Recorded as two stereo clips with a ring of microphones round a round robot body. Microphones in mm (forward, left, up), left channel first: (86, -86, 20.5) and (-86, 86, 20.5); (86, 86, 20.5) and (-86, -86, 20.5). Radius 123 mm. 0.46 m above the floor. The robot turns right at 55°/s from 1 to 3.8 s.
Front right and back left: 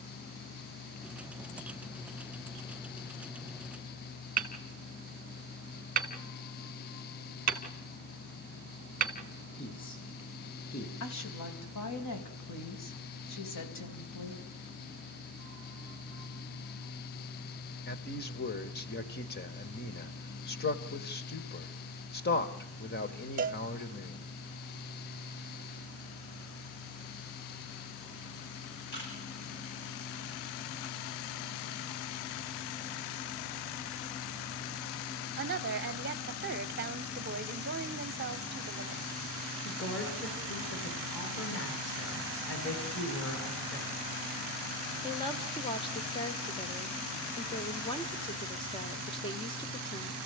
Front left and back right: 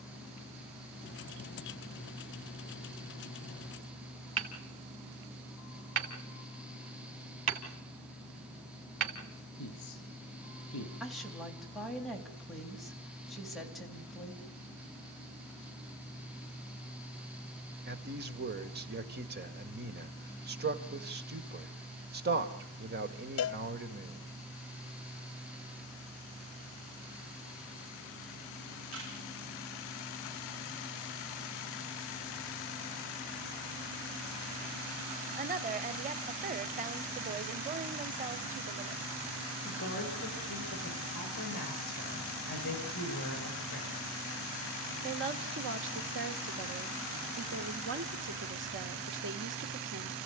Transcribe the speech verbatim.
I should like to buy an egg, please, she said timidly. At these words, Yaquita and Nina, struck with stupor, stopped without any power to move. Another and yet a third found the boys enjoying themselves to the limit. The gourd was each of its proper master, and they too were afraid. They loved to watch the stars together, and there was one particular star which they used to pretend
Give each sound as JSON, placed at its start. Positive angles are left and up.
{"t": 4.4, "sound": "hammering", "azimuth_deg": -170, "distance_m": 2.5}
{"t": 9.6, "sound": "a man speaking", "azimuth_deg": 10, "distance_m": 9.5}
{"t": 11.0, "sound": "a woman speaking", "azimuth_deg": -45, "distance_m": 4.0}
{"t": 17.9, "sound": "a man speaking", "azimuth_deg": -90, "distance_m": 2.0}
{"t": 23.4, "sound": "a cowbell", "azimuth_deg": 75, "distance_m": 0.5}
{"t": 28.9, "sound": "a camera shutter", "azimuth_deg": -95, "distance_m": 7.5}
{"t": 35.4, "sound": "a woman speaking", "azimuth_deg": 175, "distance_m": 1.2}
{"t": 39.6, "sound": "a woman speaking", "azimuth_deg": -10, "distance_m": 8.0}
{"t": 45.0, "sound": "a woman speaking", "azimuth_deg": -110, "distance_m": 1.7}